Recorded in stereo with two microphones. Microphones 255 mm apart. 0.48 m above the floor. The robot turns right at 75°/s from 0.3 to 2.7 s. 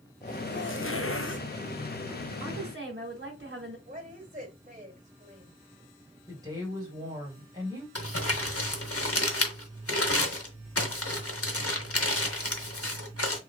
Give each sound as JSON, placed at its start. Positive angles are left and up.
{"t": 0.2, "sound": "a zipper", "azimuth_deg": 35, "distance_m": 0.6}
{"t": 2.4, "sound": "a woman speaking", "side_deg": -30, "distance_m": 1.7}
{"t": 3.9, "sound": "a woman speaking", "side_deg": -30, "distance_m": 2.5}
{"t": 6.3, "sound": "a woman speaking", "side_deg": -15, "distance_m": 2.0}
{"t": 8.0, "sound": "crumpling", "side_deg": 65, "distance_m": 1.0}